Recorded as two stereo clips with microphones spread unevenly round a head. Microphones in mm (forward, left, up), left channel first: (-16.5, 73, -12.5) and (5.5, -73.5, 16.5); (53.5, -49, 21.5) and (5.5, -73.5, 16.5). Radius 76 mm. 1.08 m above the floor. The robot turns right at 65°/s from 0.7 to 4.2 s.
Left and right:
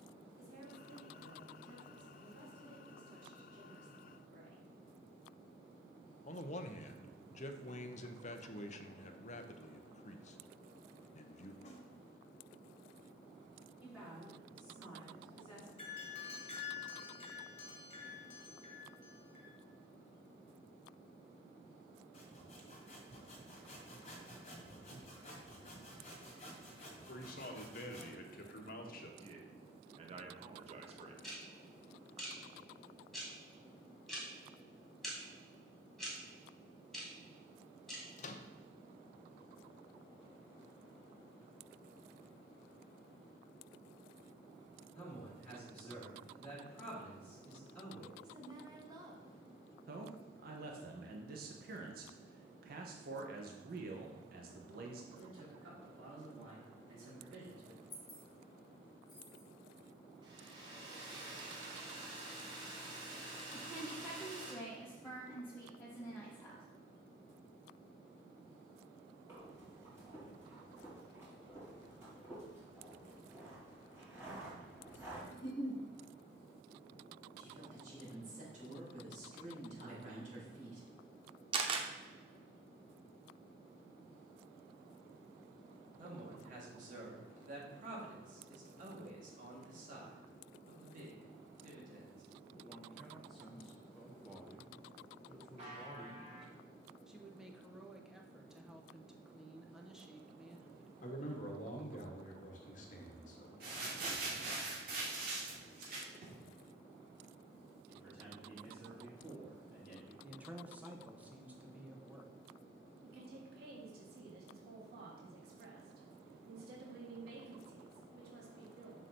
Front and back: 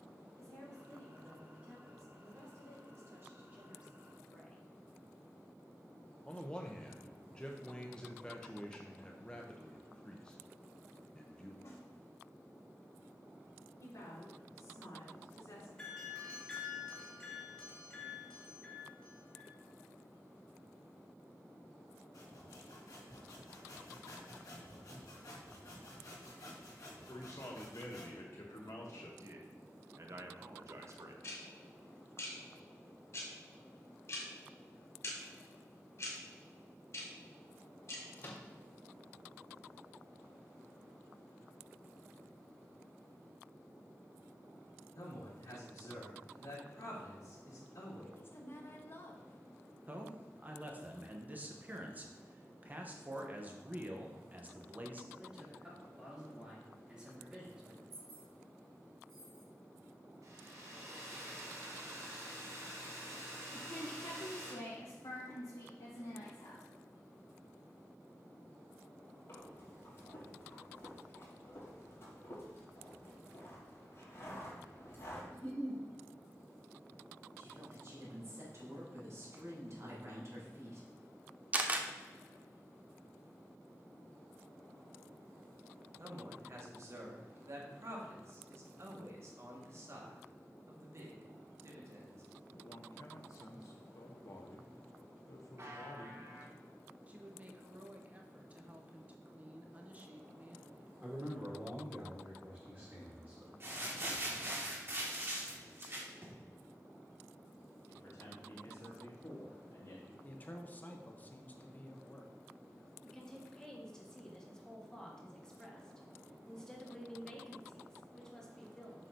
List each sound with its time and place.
0.4 s a woman speaking: 75° left, 3 m; by 4.7 s 55° right, 3 m
6.2 s a man speaking: 105° left, 0.6 m
11.6 s a snare drum: 55° left, 1.1 m
13.8 s a woman speaking: 5° left, 3.5 m
15.8 s a doorbell: 110° left, 1.7 m
22.1 s sawing: 50° left, 1.6 m
27.1 s a man speaking: 80° left, 1.0 m
29.2 s a man speaking: 135° right, 1.1 m
31.2 s ticking: 5° left, 2.0 m
38.2 s a microwave: 90° left, 0.5 m
45.0 s a man speaking: 15° left, 2.5 m
48.2 s a woman speaking: 10° right, 1.4 m
49.9 s a man speaking: 105° right, 0.9 m
55.1 s a man speaking: 80° right, 3 m
57.9 s keys jangling: 165° left, 1.8 m
60.2 s a hair dryer: 135° right, 2 m
63.5 s a woman speaking: 30° left, 1.2 m
69.3 s breathing: 10° right, 3.5 m
75.3 s a giggle: 95° left, 1.4 m
77.4 s a woman speaking: 125° right, 3.5 m
81.5 s a camera shutter: 95° right, 0.8 m
86.0 s a man speaking: 120° right, 1.8 m
92.5 s a man speaking: 15° left, 0.8 m
95.6 s a buzzer: 135° right, 1.5 m
97.1 s a woman speaking: straight behind, 0.7 m
101.0 s a man speaking: 135° left, 1.3 m
103.6 s crumpling: 110° right, 2 m
107.9 s a man speaking: straight ahead, 1.5 m
110.2 s a man speaking: 10° left, 0.8 m
113.0 s a woman speaking: 50° right, 1.7 m